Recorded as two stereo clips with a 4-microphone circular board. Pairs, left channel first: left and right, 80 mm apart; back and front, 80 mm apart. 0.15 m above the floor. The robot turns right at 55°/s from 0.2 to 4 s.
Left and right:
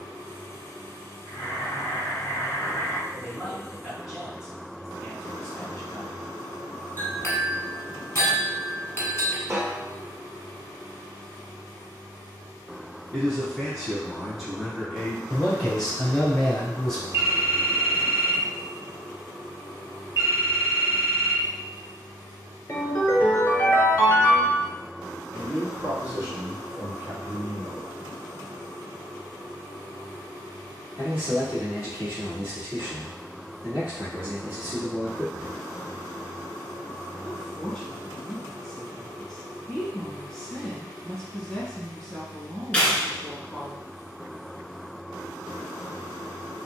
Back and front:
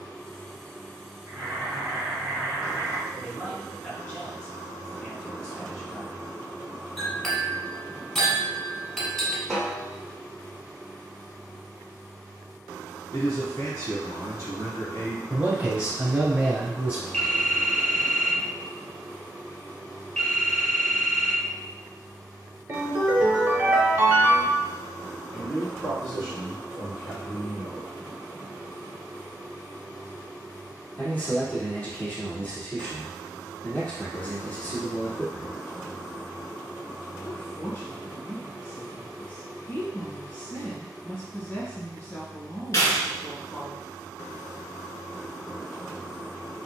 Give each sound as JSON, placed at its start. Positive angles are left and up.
{"t": 1.3, "sound": "boiling", "azimuth_deg": 50, "distance_m": 1.8}
{"t": 3.1, "sound": "a man speaking", "azimuth_deg": 175, "distance_m": 1.6}
{"t": 7.0, "sound": "a clink", "azimuth_deg": 95, "distance_m": 0.9}
{"t": 9.5, "sound": "a snare drum", "azimuth_deg": -100, "distance_m": 0.9}
{"t": 13.1, "sound": "a man speaking", "azimuth_deg": -175, "distance_m": 1.7}
{"t": 15.3, "sound": "a man speaking", "azimuth_deg": 20, "distance_m": 1.0}
{"t": 17.1, "sound": "a phone ringing", "azimuth_deg": -110, "distance_m": 1.3}
{"t": 22.7, "sound": "a ringtone", "azimuth_deg": 45, "distance_m": 0.7}
{"t": 25.3, "sound": "a man speaking", "azimuth_deg": -130, "distance_m": 1.7}
{"t": 31.0, "sound": "a man speaking", "azimuth_deg": -130, "distance_m": 1.5}
{"t": 37.2, "sound": "a woman speaking", "azimuth_deg": 170, "distance_m": 1.1}
{"t": 42.7, "sound": "a clap", "azimuth_deg": 165, "distance_m": 1.7}